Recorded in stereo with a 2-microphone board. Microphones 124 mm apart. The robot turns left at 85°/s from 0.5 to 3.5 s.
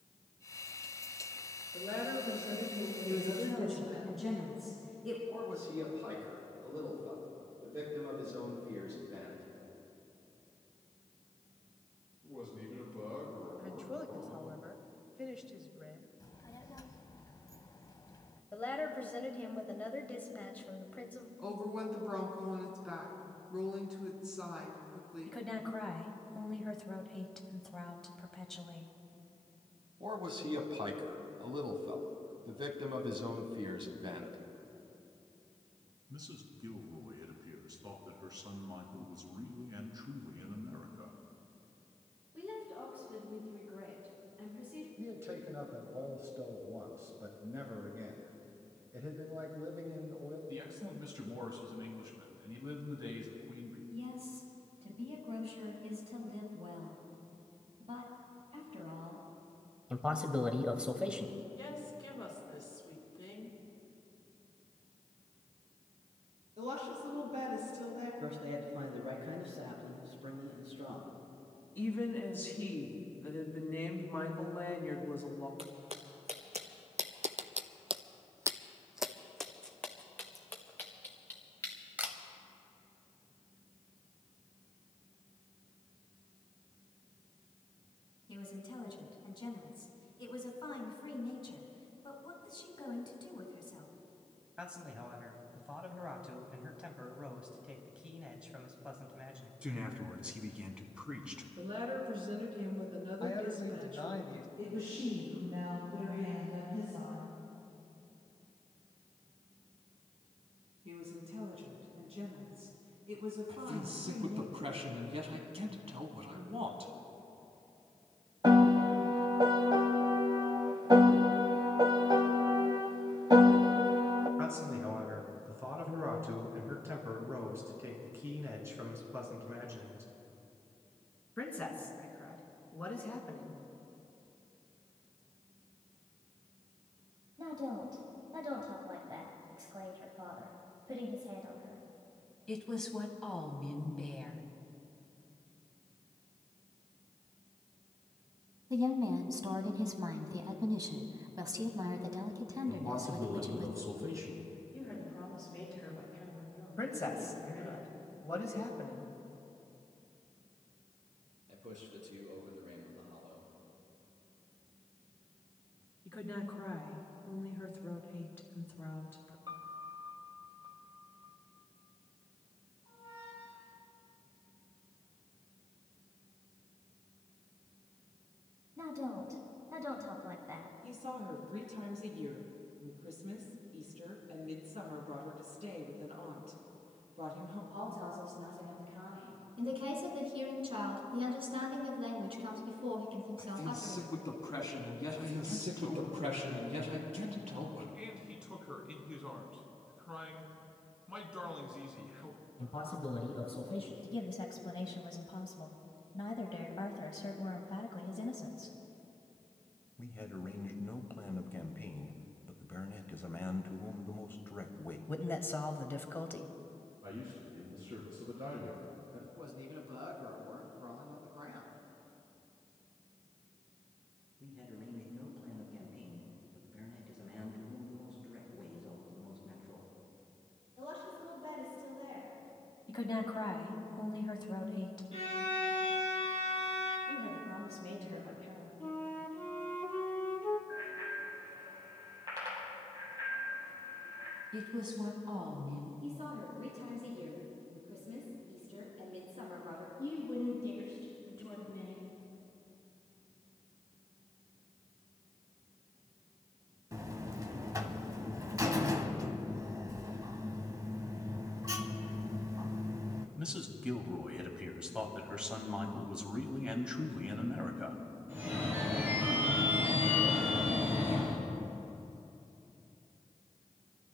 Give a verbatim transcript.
The latter presented he was intelligent and generous. It, or was he a piker, a little fellow, the victim of his own fears and vanity? Wasn't even a bug or a Ventriloquist, however, finished his bread. I don't know. The latter presented him with another dispatch from the Prince of... Over went the bronco on its back, rolling to its side quickly. She could not cry, only her throat ached and throbbed perpetually. Or was he a piker, a little fellow, the victim of his own fears and vanity? Missus Gilroy, it appears, thought that her son Michael was really and truly in America. We left Oxford with regret and proceeded... We had taken up an oil stove once, but never again. It had been like living in oil... The excellent Mister Morris was an Englishman, and he lived in the days of Queen Bee. Yes, to be a grocer is to live well. But, after all... Impossibility of salvation. Yes, give us this sweet thing. The luscious little bed is still there. First they had to find the right kind of sapling, springy and strong. Even as he that had been named Michael Lanyard was alone. He was intelligent and generous. It was a fine, free nature. But what was she going to do with herself? Constantly, however, the thought of Naratu and her temper rose to take the keen edge from his pleasant imagining. Soon afterwards, he began to preach. The latter presented him with another dispatch. It was she who now put her hand on his arm. He was intelligent and generous. It was a fine... I feel sick with depression, and yet I can't tell what I want. Constantly, however, the thought of Naratu and her temper rose to take the keen edge from his pleasant imaginings. Princess, I cried, what is happening? Now don't, now don't talk like that, exclaimed her father, putting his hand on her. It was what all men bear. The young man stored in his mind the admonition, whilst he admired the delicate tenderness with which it was... Salvation. You heard the promise made to her by Cameron. Princess, what is happening? I pushed the two over the rim of the hollow. He could not cry, only her throat ached and throbbed. Now don't. Now don't talk like that. He saw her three times a year. When Christmas, Easter, and Midsummer brought her to stay with an aunt. Brought him home. Paul tells us nothing of the kind. In the case of the hearing child, the understanding of language comes before he can himself utter. I feel sick with depression, and yet I feel sick with depression, and yet I can't tell what. And he took her in his arms, crying, "My darling Zizi, help." Impossibility of salvation. To give this explanation was impossible. Neither dared Arthur assert more emphatically his innocence. We had arranged no plan of campaign, but the baronet is a man to whom the most direct way. Wouldn't that solve the difficulty? I used to be in the service of a diver. It wasn't even a bug or a worm crawling on the ground. We had arranged no plan of campaign, but the baronet is a man to whom the most direct way is always the most natural. The luscious little bed is still there. He could not cry, only her throat ached. You heard the promise made to her by Caroline. It was what all men. He saw her three times a year. Christmas, Easter, and Midsummer brought her. You wouldn't darest, retorted May. Missus Gilroy, it appears, thought that her son Michael was really and truly in America.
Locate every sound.
1.7 s a woman speaking: 10° left, 4 m; by 4.0 s 140° right, 4 m
3.0 s a woman speaking: 140° right, 2.5 m; by 5.2 s straight behind, 2.5 m
5.3 s a man speaking: 25° right (ahead or behind), 6.5 m
12.2 s a man speaking: 10° right (ahead or behind), 6 m
13.6 s a woman speaking: 5° right (ahead or behind), 1.2 m
16.2 s a child speaking: 30° left (ahead or behind), 1.0 m
18.5 s a woman speaking: 15° left (ahead or behind), 1.2 m
21.4 s a woman speaking: 5° right (ahead or behind), 3 m
25.3 s a woman speaking: 5° left (ahead or behind), 1.3 m
30.0 s a man speaking: 45° right (ahead or behind), 1.5 m
36.1 s a man speaking: 35° right (ahead or behind), 2.5 m
42.3 s a woman speaking: 15° right (ahead or behind), 6 m
45.0 s a man speaking: 25° right (ahead or behind), 1.5 m
50.5 s a man speaking: 35° right (ahead or behind), 1.8 m
53.9 s a woman speaking: 55° right (ahead or behind), 5.5 m
59.9 s a man speaking: 10° right (ahead or behind), 1.0 m
61.6 s a woman speaking: 30° left (ahead or behind), 2.5 m
66.6 s a woman speaking: 70° right (ahead or behind), 5 m
68.2 s a man speaking: 55° right (ahead or behind), 3.5 m
71.8 s a woman speaking: 15° left (ahead or behind), 2.5 m
75.6 s footsteps: 55° right (ahead or behind), 1.5 m; by 81.8 s 20° left (ahead or behind), 2.5 m
82.0 s a camera shutter: 15° right (ahead or behind), 1.1 m
88.3 s a woman speaking: 35° left (ahead or behind), 2.5 m
94.6 s a man speaking: 10° right (ahead or behind), 1.8 m
99.6 s a man speaking: 10° right (ahead or behind), 1.9 m
101.6 s a woman speaking: 45° right (ahead or behind), 3 m
103.2 s a man speaking: 35° left (ahead or behind), 1.2 m
104.6 s a woman speaking: 35° right (ahead or behind), 5 m
110.8 s a woman speaking: 60° right (ahead or behind), 2 m
113.5 s a man speaking: 55° right (ahead or behind), 1.6 m
118.4 s a piano: 35° right (ahead or behind), 1.0 m
124.4 s a man speaking: 20° right (ahead or behind), 3 m
131.4 s a man speaking: 15° left (ahead or behind), 2.5 m
137.4 s a woman speaking: 35° right (ahead or behind), 1.6 m
142.5 s a woman speaking: 5° left (ahead or behind), 1.8 m
148.7 s a woman speaking: 30° right (ahead or behind), 1.4 m
152.7 s a man speaking: 25° right (ahead or behind), 3.5 m
154.7 s a woman speaking: 10° left (ahead or behind), 5 m
156.8 s a man speaking: 25° left (ahead or behind), 1.6 m
161.5 s a man speaking: 75° right (ahead or behind), 4.5 m
166.1 s a woman speaking: 15° left (ahead or behind), 3 m
169.5 s a piano: 35° right (ahead or behind), 1.0 m
172.8 s a squeak: 50° right (ahead or behind), 4.5 m
178.8 s a woman speaking: 25° right (ahead or behind), 2.5 m
180.8 s a woman speaking: 65° right (ahead or behind), 3.5 m
187.7 s a woman speaking: 55° right (ahead or behind), 5 m
189.6 s a woman speaking: 50° right (ahead or behind), 3 m
193.4 s a man speaking: 30° left (ahead or behind), 2.0 m
195.1 s a man speaking: 65° right (ahead or behind), 4.5 m
197.9 s a man speaking: 10° right (ahead or behind), 2 m
202.6 s a man speaking: 50° left (ahead or behind), 2 m
204.0 s a woman speaking: 40° left (ahead or behind), 1.3 m
210.0 s a man speaking: 15° left (ahead or behind), 1.0 m
215.1 s a man speaking: 15° left (ahead or behind), 1.0 m
217.0 s a man speaking: 45° right (ahead or behind), 3 m
219.3 s a man speaking: 35° right (ahead or behind), 3 m
224.4 s a man speaking: 5° right (ahead or behind), 3.5 m
230.8 s a woman speaking: 40° right (ahead or behind), 6 m
232.9 s a woman speaking: 35° left (ahead or behind), 1.8 m
235.1 s a violin: 70° right (ahead or behind), 3.5 m
237.1 s a woman speaking: 75° right (ahead or behind), 6 m
238.8 s a flute: 15° left (ahead or behind), 1.0 m
240.7 s a bicycle bell: 30° right (ahead or behind), 5 m
244.5 s a woman speaking: 40° right (ahead or behind), 1.6 m
246.0 s a woman speaking: 60° right (ahead or behind), 3.5 m
250.0 s a woman speaking: 25° left (ahead or behind), 3.5 m
256.9 s a buzzer: 30° right (ahead or behind), 0.9 m
263.4 s a man speaking: 10° right (ahead or behind), 1.7 m
268.3 s a phone ringing: 20° right (ahead or behind), 3.5 m